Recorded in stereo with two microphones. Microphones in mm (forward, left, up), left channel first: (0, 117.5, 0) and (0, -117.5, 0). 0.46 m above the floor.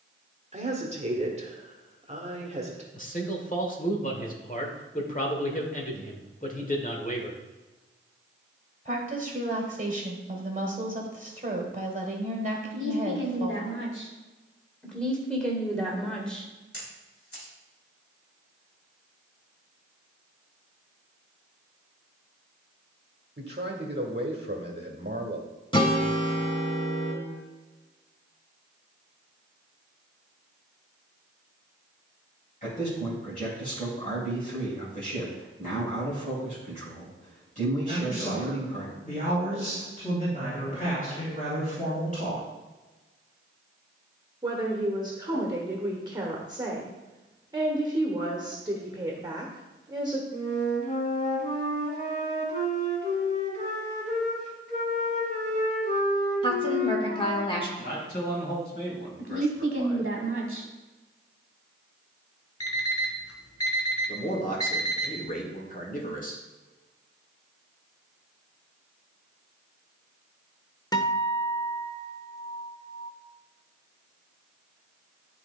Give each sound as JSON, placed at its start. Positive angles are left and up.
{"t": 0.5, "sound": "a woman speaking", "side_deg": -25, "distance_m": 1.4}
{"t": 2.9, "sound": "a man speaking", "side_deg": 35, "distance_m": 1.3}
{"t": 8.8, "sound": "a woman speaking", "side_deg": -35, "distance_m": 1.7}
{"t": 12.6, "sound": "a woman speaking", "side_deg": 65, "distance_m": 3.0}
{"t": 14.8, "sound": "a woman speaking", "side_deg": 5, "distance_m": 1.8}
{"t": 16.7, "sound": "a camera shutter", "side_deg": 80, "distance_m": 2.0}
{"t": 23.4, "sound": "a man speaking", "side_deg": -45, "distance_m": 1.3}
{"t": 25.7, "sound": "a guitar", "side_deg": 20, "distance_m": 1.5}
{"t": 32.6, "sound": "a man speaking", "side_deg": 35, "distance_m": 2.5}
{"t": 37.9, "sound": "a man speaking", "side_deg": 35, "distance_m": 3.0}
{"t": 44.4, "sound": "a woman speaking", "side_deg": -20, "distance_m": 1.1}
{"t": 50.3, "sound": "a flute", "side_deg": 30, "distance_m": 1.4}
{"t": 56.4, "sound": "a woman speaking", "side_deg": 20, "distance_m": 1.3}
{"t": 57.8, "sound": "a man speaking", "side_deg": 50, "distance_m": 3.0}
{"t": 59.2, "sound": "a woman speaking", "side_deg": -55, "distance_m": 1.2}
{"t": 62.6, "sound": "an alarm clock", "side_deg": 80, "distance_m": 1.1}
{"t": 64.1, "sound": "a man speaking", "side_deg": 35, "distance_m": 1.6}
{"t": 70.9, "sound": "a guitar", "side_deg": 15, "distance_m": 0.9}